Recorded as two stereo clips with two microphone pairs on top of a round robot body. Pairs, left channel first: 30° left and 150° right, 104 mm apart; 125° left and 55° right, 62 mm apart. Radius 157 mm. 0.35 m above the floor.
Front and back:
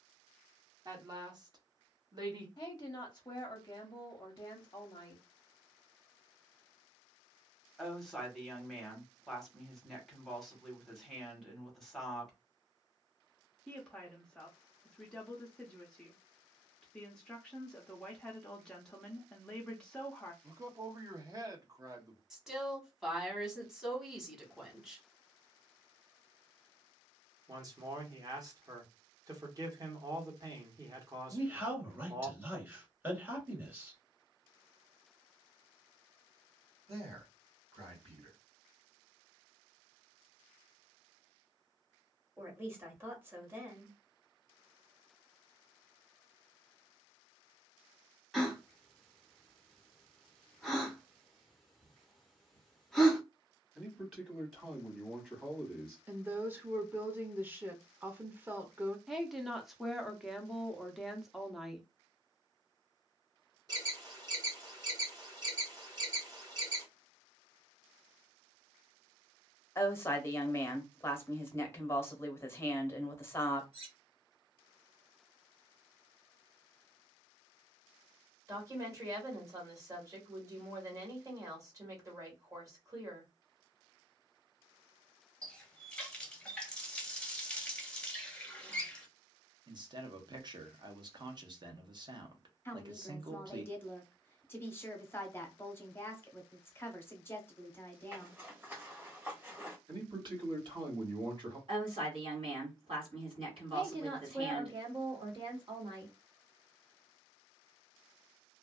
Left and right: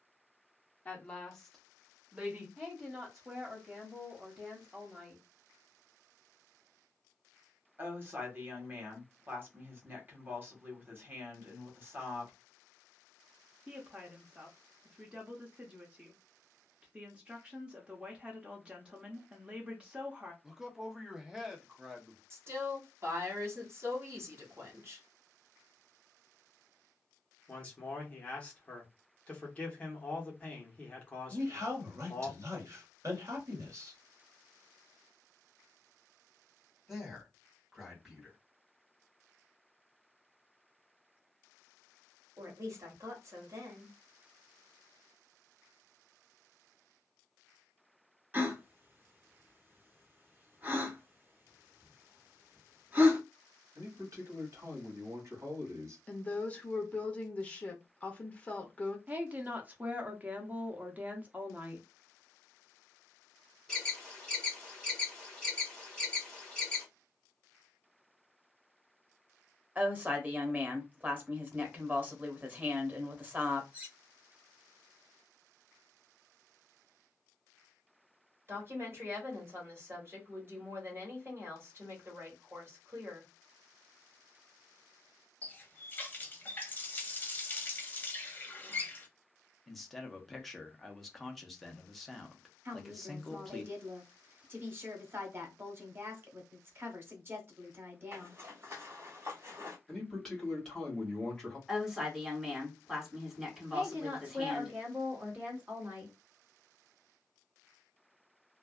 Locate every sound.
0.8 s a woman speaking: 170° left, 1.1 m; by 2.5 s 105° right, 1.2 m
2.6 s a woman speaking: 25° left, 1.0 m
7.8 s a woman speaking: 40° right, 1.5 m
13.7 s a woman speaking: 10° right, 0.9 m
20.4 s a man speaking: 130° right, 1.0 m
22.3 s a woman speaking: 50° right, 1.5 m
27.5 s a man speaking: 175° left, 1.2 m
31.3 s a man speaking: 75° right, 1.9 m
36.9 s a man speaking: 140° right, 1.8 m
42.4 s a woman speaking: 75° right, 1.4 m
48.3 s a gasp: 30° right, 1.2 m
53.8 s a man speaking: 65° right, 1.5 m
56.1 s a woman speaking: 140° left, 0.9 m
59.1 s a woman speaking: 35° right, 0.9 m
63.7 s an alarm: 170° right, 1.6 m
69.8 s a woman speaking: 5° right, 1.2 m
73.7 s cutlery clinking: 125° right, 1.3 m
78.5 s a woman speaking: 90° right, 1.8 m
85.4 s a running tap: 85° left, 0.9 m
89.7 s a man speaking: 150° right, 0.9 m
92.7 s a woman speaking: 15° right, 1.1 m
98.1 s a zipper: 75° right, 1.6 m
99.9 s a man speaking: 155° right, 1.7 m
101.7 s a woman speaking: 135° right, 2 m
103.7 s a woman speaking: 110° right, 1.9 m